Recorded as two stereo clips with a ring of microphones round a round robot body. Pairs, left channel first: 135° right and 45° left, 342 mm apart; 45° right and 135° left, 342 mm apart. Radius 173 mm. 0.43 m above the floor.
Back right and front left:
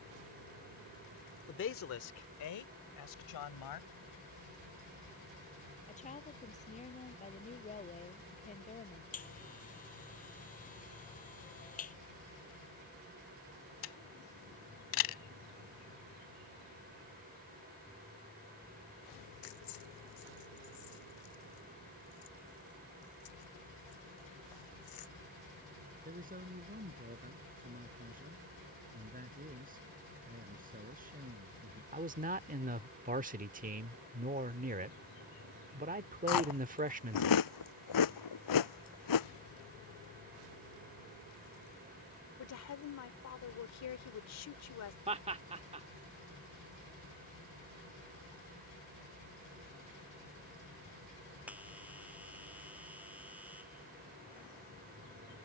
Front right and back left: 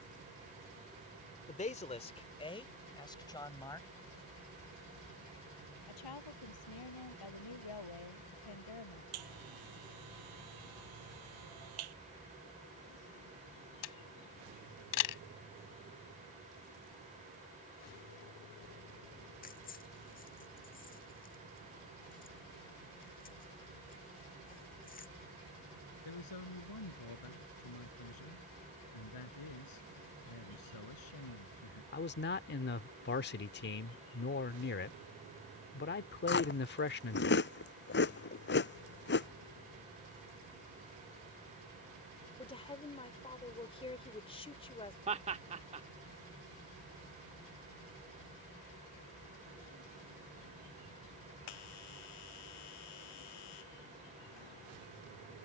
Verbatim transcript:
The basilisk, eh? Asked John Mark. I travelled from Smyrna by the new railway to Panderma. There is only one drawback to my pleasure, and that is I am so ashamed. I was not in the varsity team, nor near it, but I played in the freshman team. Would to heaven my father were here, he would shoot you as...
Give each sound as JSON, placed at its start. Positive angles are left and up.
{"t": 1.5, "sound": "a man speaking", "azimuth_deg": -100}
{"t": 5.9, "sound": "a woman speaking", "azimuth_deg": -65}
{"t": 9.1, "sound": "a buzzer", "azimuth_deg": 160}
{"t": 13.8, "sound": "a camera shutter", "azimuth_deg": -80}
{"t": 19.4, "sound": "keys jangling", "azimuth_deg": -110}
{"t": 26.1, "sound": "a man speaking", "azimuth_deg": -20}
{"t": 31.9, "sound": "a man speaking", "azimuth_deg": -5}
{"t": 36.3, "sound": "chewing", "azimuth_deg": -105}
{"t": 42.4, "sound": "a woman speaking", "azimuth_deg": -115}
{"t": 45.1, "sound": "laughter", "azimuth_deg": 90}
{"t": 51.5, "sound": "a bell", "azimuth_deg": -40}